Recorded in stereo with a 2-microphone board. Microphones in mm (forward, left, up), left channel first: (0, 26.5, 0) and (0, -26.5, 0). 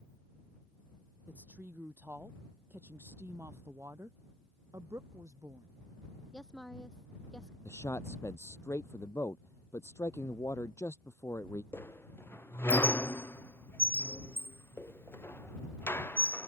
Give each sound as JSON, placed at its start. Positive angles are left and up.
{"t": 1.3, "sound": "a woman speaking", "side_deg": -30}
{"t": 6.3, "sound": "a woman speaking", "side_deg": 15}
{"t": 7.7, "sound": "a man speaking", "side_deg": 65}
{"t": 11.7, "sound": "a squeak", "side_deg": 50}